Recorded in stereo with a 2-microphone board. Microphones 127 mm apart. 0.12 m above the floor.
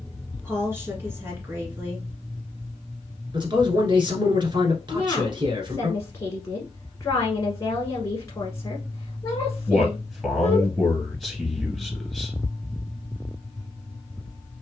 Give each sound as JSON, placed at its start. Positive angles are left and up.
{"t": 0.4, "sound": "a woman speaking", "side_deg": -20, "distance_m": 1.7}
{"t": 3.3, "sound": "a man speaking", "side_deg": -40, "distance_m": 1.3}
{"t": 4.9, "sound": "a woman speaking", "side_deg": 25, "distance_m": 1.1}
{"t": 9.7, "sound": "a man speaking", "side_deg": 0, "distance_m": 2.0}